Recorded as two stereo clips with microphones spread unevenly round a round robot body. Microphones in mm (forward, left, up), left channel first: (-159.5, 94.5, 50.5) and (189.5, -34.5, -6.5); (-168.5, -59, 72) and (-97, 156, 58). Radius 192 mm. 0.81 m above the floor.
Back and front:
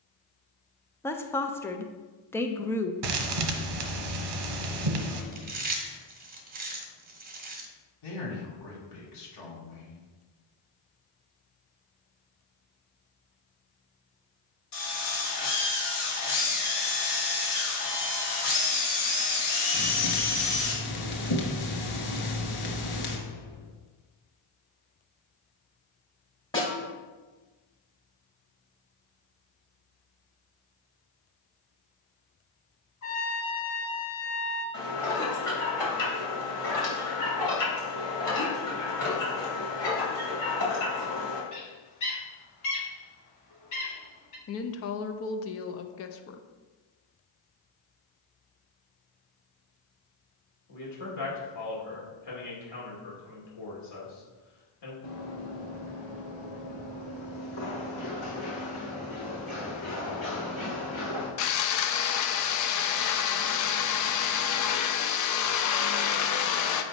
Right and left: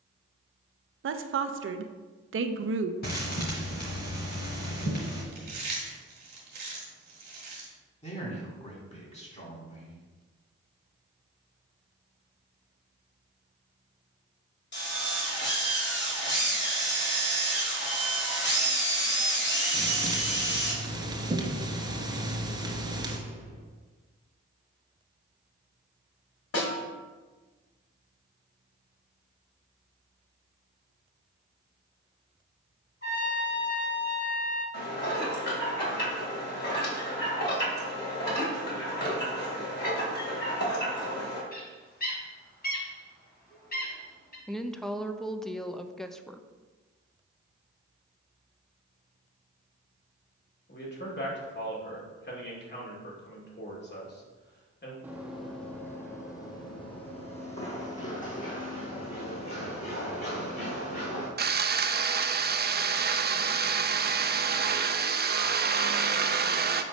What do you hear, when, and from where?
1.0 s a woman speaking: 70° left, 0.6 m
3.0 s a thud: 50° right, 0.9 m
5.3 s chewing: 35° left, 1.6 m
8.0 s a man speaking: 170° right, 3 m
14.7 s a drill: 150° right, 2.5 m
19.7 s a thud: 145° left, 1.6 m
26.5 s a snare drum: 120° right, 2 m
33.0 s a trumpet: 150° right, 2.5 m
34.7 s dishes clattering: 155° right, 2.5 m
41.5 s a bird: 155° right, 2 m
44.5 s a woman speaking: 155° left, 0.5 m
50.7 s a man speaking: 150° right, 2.5 m
55.0 s running footsteps: 155° left, 1.7 m; by 61.3 s 145° right, 4 m
61.4 s sawing: 115° left, 0.6 m